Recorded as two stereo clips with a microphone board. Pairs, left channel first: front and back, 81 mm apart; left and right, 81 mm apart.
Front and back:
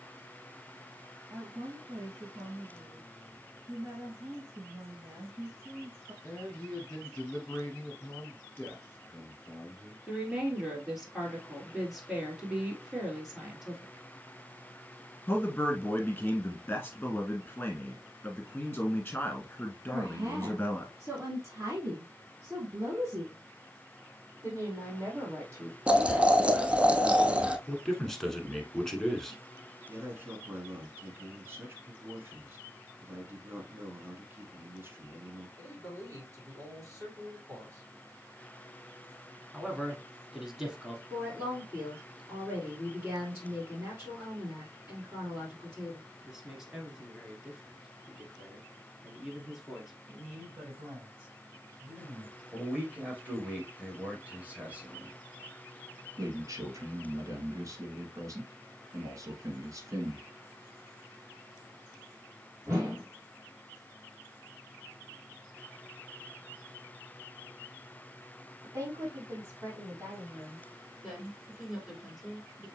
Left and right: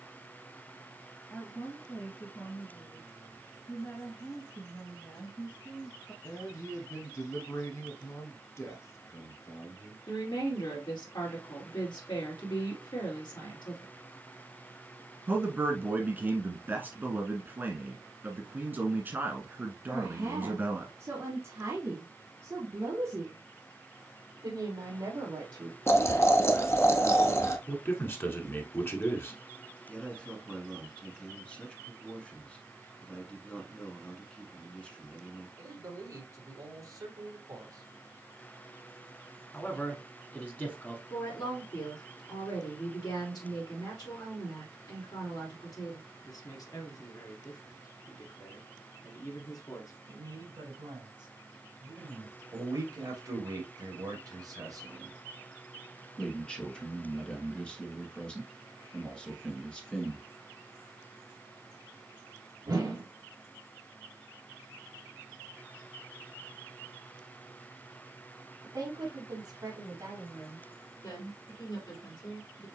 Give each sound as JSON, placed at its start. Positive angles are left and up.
{"t": 1.3, "sound": "a woman speaking", "azimuth_deg": 140, "distance_m": 1.6}
{"t": 6.2, "sound": "a man speaking", "azimuth_deg": 65, "distance_m": 2.5}
{"t": 10.1, "sound": "a woman speaking", "azimuth_deg": 95, "distance_m": 3.0}
{"t": 15.3, "sound": "a man speaking", "azimuth_deg": -55, "distance_m": 1.5}
{"t": 19.9, "sound": "a woman speaking", "azimuth_deg": -140, "distance_m": 1.9}
{"t": 24.4, "sound": "a woman speaking", "azimuth_deg": -120, "distance_m": 3.5}
{"t": 25.9, "sound": "boiling", "azimuth_deg": 115, "distance_m": 0.6}
{"t": 27.7, "sound": "a man speaking", "azimuth_deg": 80, "distance_m": 1.1}
{"t": 29.9, "sound": "a man speaking", "azimuth_deg": 155, "distance_m": 1.2}
{"t": 35.6, "sound": "a man speaking", "azimuth_deg": -135, "distance_m": 3.5}
{"t": 39.5, "sound": "a man speaking", "azimuth_deg": 110, "distance_m": 1.1}
{"t": 41.1, "sound": "a woman speaking", "azimuth_deg": 110, "distance_m": 3.0}
{"t": 46.2, "sound": "a man speaking", "azimuth_deg": 100, "distance_m": 1.6}
{"t": 50.1, "sound": "a man speaking", "azimuth_deg": -110, "distance_m": 4.0}
{"t": 52.5, "sound": "a man speaking", "azimuth_deg": -110, "distance_m": 2.5}
{"t": 56.2, "sound": "a man speaking", "azimuth_deg": 165, "distance_m": 1.5}
{"t": 62.6, "sound": "a whoosh", "azimuth_deg": -130, "distance_m": 3.5}
{"t": 68.6, "sound": "a woman speaking", "azimuth_deg": -130, "distance_m": 4.0}
{"t": 71.0, "sound": "a woman speaking", "azimuth_deg": 95, "distance_m": 3.5}